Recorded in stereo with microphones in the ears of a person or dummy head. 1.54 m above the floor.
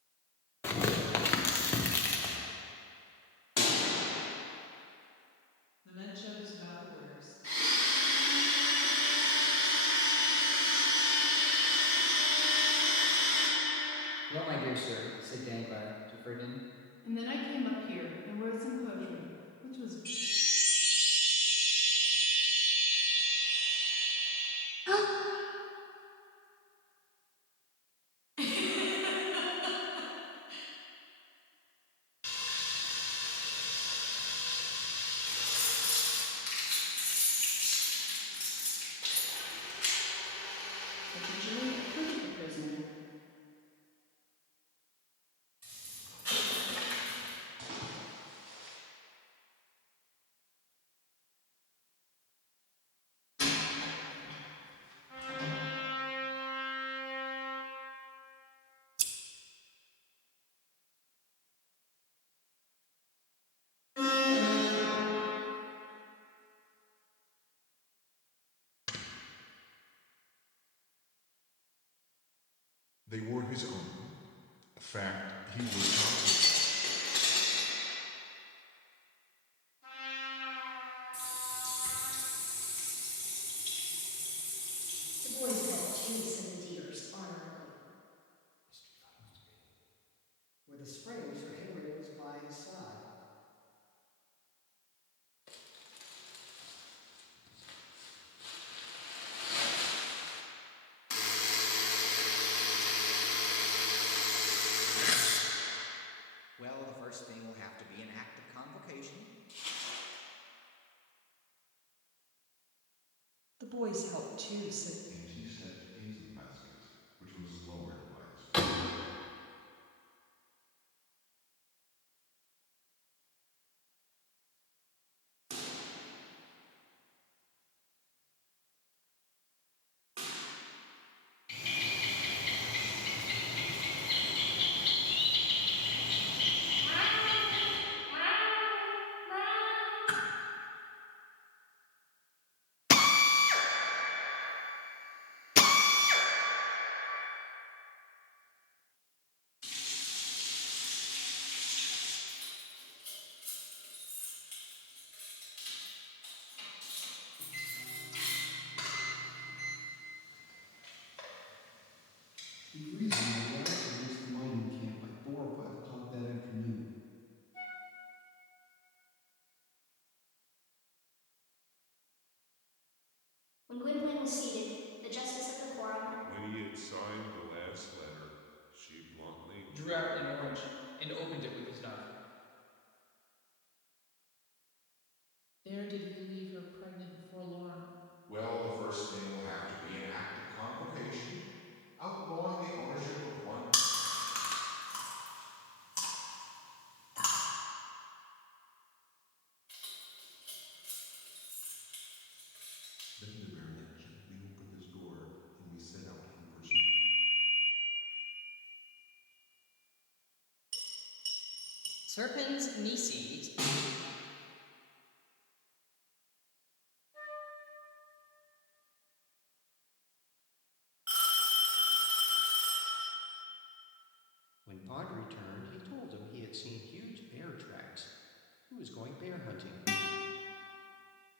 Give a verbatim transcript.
The men chose about the orders. Well, my dear sir, said Danglars to Ferdinand. And then I came up here and wrote some poetry, which was... officially acquitted the prisoner. They were his own, a fact he was not. The boy said twenty-seven years honorably. Where the springs for Henry was by his side. Well, the first thing will have to be an act of convocation. The boys helped too, said... And he stepped into the basket, which was lowered by his feet. The reason I left the mining camp by four or five o'clock that afternoon. When Gwynplaine was seated, the justice of the quorum... When he had signed the last letter, she bluntly... drew out an orange and opened it with his knife. There did you leave her pregnant and forlorn? Well, the first thing will have to be an act of convocation, outlawing the ownership of one. Then the baronet gently opened his door, and we set out in pursuit. Serpens nisi. When Pod returned, he told him he had seen huge bear tracks. He was going bear hunting.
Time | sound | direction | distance
0.6 | tearing paper | 15° left (ahead or behind) | 0.5 m
3.6 | a pop | 30° left (ahead or behind) | 1.2 m
5.8 | a woman speaking | 70° left (ahead or behind) | 1.6 m
7.4 | a blender | 35° left (ahead or behind) | 2 m
14.3 | a man speaking | 20° left (ahead or behind) | 1.6 m
17.0 | a woman speaking | 45° left (ahead or behind) | 1.1 m
20.1 | a chime | 15° left (ahead or behind) | 0.7 m
24.9 | a gasp | 5° right (ahead or behind) | 0.8 m
28.4 | a giggle | 20° left (ahead or behind) | 1.6 m
32.2 | sawing | 10° left (ahead or behind) | 0.6 m
35.3 | keys jangling | 55° left (ahead or behind) | 1.8 m
39.0 | a blender | 5° left (ahead or behind) | 0.9 m
41.1 | a woman speaking | 40° left (ahead or behind) | 0.9 m
45.6 | an explosion | 15° left (ahead or behind) | 1.4 m
47.6 | a splash | 30° right (ahead or behind) | 1.3 m
53.4 | a door slam | 70° left (ahead or behind) | 2.0 m
55.1 | a trumpet | 5° left (ahead or behind) | 1.5 m
59.0 | scissors | 75° right (ahead or behind) | 0.5 m
64.0 | an alarm | 40° left (ahead or behind) | 1.2 m
68.9 | snoring | 20° left (ahead or behind) | 0.7 m
73.1 | a man speaking | 15° left (ahead or behind) | 0.6 m
75.6 | dishes clattering | 25° left (ahead or behind) | 0.8 m
79.8 | a trumpet | 55° left (ahead or behind) | 2 m
81.1 | a running tap | 25° left (ahead or behind) | 1.0 m
85.2 | a woman speaking | 45° left (ahead or behind) | 1.8 m
88.7 | whispering | 70° left (ahead or behind) | 1.2 m
90.7 | a man speaking | 70° left (ahead or behind) | 2.0 m
95.5 | crumpling | 50° left (ahead or behind) | 0.8 m
101.1 | a buzzer | 45° left (ahead or behind) | 0.6 m
106.6 | a man speaking | 65° left (ahead or behind) | 0.7 m
109.5 | crumpling | 30° left (ahead or behind) | 1.0 m
113.6 | a woman speaking | 65° right (ahead or behind) | 0.5 m
115.1 | a man speaking | 10° left (ahead or behind) | 1.3 m
118.5 | a door slam | 5° left (ahead or behind) | 0.7 m
125.5 | a pop | 35° right (ahead or behind) | 0.6 m
131.5 | a bird | 55° left (ahead or behind) | 1.8 m
136.8 | a cat meowing | 40° left (ahead or behind) | 1.8 m
140.1 | a whoosh | 45° left (ahead or behind) | 1.0 m
142.9 | a drill | 45° left (ahead or behind) | 0.8 m
149.6 | a running tap | 55° left (ahead or behind) | 1.4 m
152.3 | keys jangling | 45° left (ahead or behind) | 2 m
157.4 | a microwave | 40° left (ahead or behind) | 0.6 m
158.8 | a camera shutter | 30° left (ahead or behind) | 1.5 m
162.7 | a man speaking | 75° left (ahead or behind) | 1.7 m
167.5 | a flute | 20° left (ahead or behind) | 1.7 m
173.7 | a woman speaking | 55° left (ahead or behind) | 2 m
176.2 | a man speaking | 60° right (ahead or behind) | 0.6 m
179.7 | a man speaking | 40° left (ahead or behind) | 1.4 m
185.7 | a woman speaking | 75° left (ahead or behind) | 1.4 m
188.3 | a man speaking | 30° left (ahead or behind) | 1.9 m
193.7 | chewing | 40° left (ahead or behind) | 0.9 m
199.7 | keys jangling | 25° left (ahead or behind) | 1.5 m
203.2 | a man speaking | 75° left (ahead or behind) | 1.2 m
206.7 | a ringtone | 40° left (ahead or behind) | 0.7 m
210.7 | a dropped coin | 20° right (ahead or behind) | 1.1 m
212.1 | a man speaking | 70° left (ahead or behind) | 0.7 m
213.6 | a snare drum | 35° left (ahead or behind) | 2 m
217.1 | a flute | 15° left (ahead or behind) | 1.0 m
221.1 | a phone ringing | 5° right (ahead or behind) | 1.1 m
224.7 | a man speaking | 45° left (ahead or behind) | 0.8 m
229.9 | a guitar | 60° left (ahead or behind) | 0.6 m